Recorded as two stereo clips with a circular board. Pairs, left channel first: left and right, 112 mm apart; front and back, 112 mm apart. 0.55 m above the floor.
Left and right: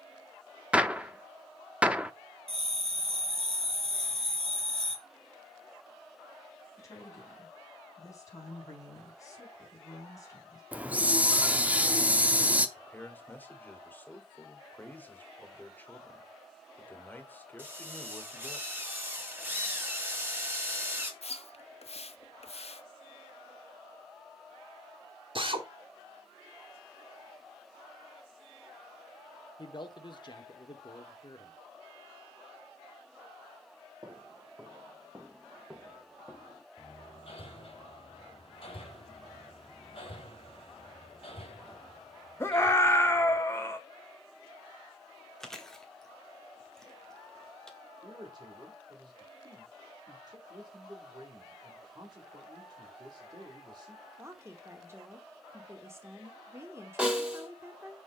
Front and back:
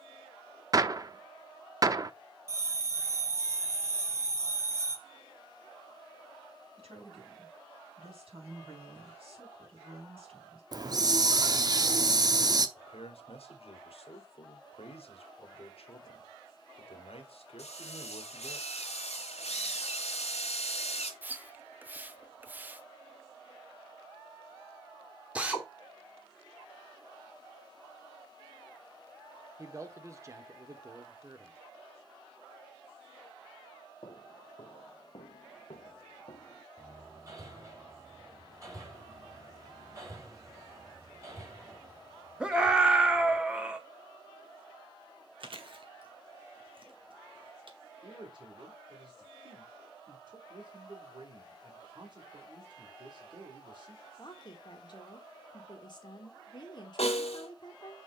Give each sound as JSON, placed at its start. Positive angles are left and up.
{"t": 0.7, "sound": "a gunshot", "azimuth_deg": -160, "distance_m": 0.5}
{"t": 2.5, "sound": "a bell", "azimuth_deg": -115, "distance_m": 1.2}
{"t": 6.8, "sound": "a woman speaking", "azimuth_deg": 150, "distance_m": 4.0}
{"t": 10.7, "sound": "a hiss", "azimuth_deg": -160, "distance_m": 0.7}
{"t": 12.8, "sound": "a man speaking", "azimuth_deg": 15, "distance_m": 1.5}
{"t": 17.6, "sound": "a drill", "azimuth_deg": -15, "distance_m": 1.7}
{"t": 21.2, "sound": "a splash", "azimuth_deg": 105, "distance_m": 0.6}
{"t": 25.4, "sound": "a drill", "azimuth_deg": -105, "distance_m": 1.3}
{"t": 29.6, "sound": "a man speaking", "azimuth_deg": 125, "distance_m": 1.0}
{"t": 34.0, "sound": "footsteps", "azimuth_deg": -40, "distance_m": 1.9}
{"t": 36.8, "sound": "hammering", "azimuth_deg": 120, "distance_m": 2.5}
{"t": 42.4, "sound": "a scream", "azimuth_deg": 110, "distance_m": 1.2}
{"t": 45.4, "sound": "chewing", "azimuth_deg": 175, "distance_m": 1.1}
{"t": 48.0, "sound": "a man speaking", "azimuth_deg": -140, "distance_m": 1.8}
{"t": 54.2, "sound": "a woman speaking", "azimuth_deg": -30, "distance_m": 1.7}
{"t": 57.0, "sound": "a snare drum", "azimuth_deg": -10, "distance_m": 2.0}